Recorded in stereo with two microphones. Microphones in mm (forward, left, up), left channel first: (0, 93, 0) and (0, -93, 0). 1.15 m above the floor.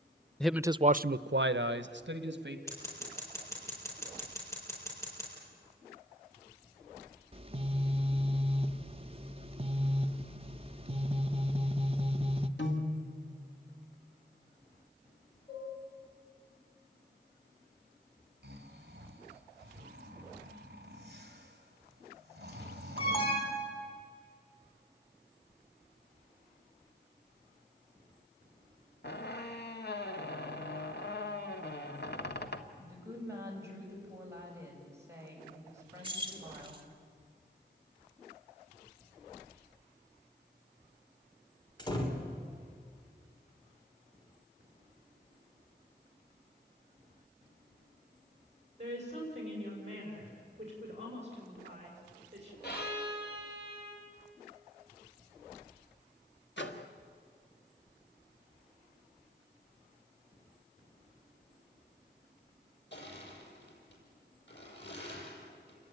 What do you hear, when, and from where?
0.4 s a man speaking: 5° left (ahead or behind), 0.6 m; by 2.6 s 70° right (ahead or behind), 1.7 m
2.7 s scissors: 15° left (ahead or behind), 8 m
7.3 s a phone buzzing: 30° right (ahead or behind), 0.8 m
12.6 s a piano: 85° left, 2 m
15.5 s dishes clattering: 25° left (ahead or behind), 10 m
18.4 s snoring: 60° right (ahead or behind), 3 m
23.0 s an alarm: 30° left (ahead or behind), 3.5 m
29.0 s a squeak: 65° left (ahead or behind), 1.5 m
32.8 s a woman speaking: 15° right (ahead or behind), 7.5 m
36.0 s keys jangling: 25° right (ahead or behind), 2.5 m
41.8 s a door slam: 25° left (ahead or behind), 3.5 m
48.8 s a woman speaking: 35° right (ahead or behind), 6 m
52.6 s a violin: 65° left (ahead or behind), 3.5 m
56.6 s a microwave: 75° left (ahead or behind), 1.6 m
62.9 s crushing: 70° left (ahead or behind), 7 m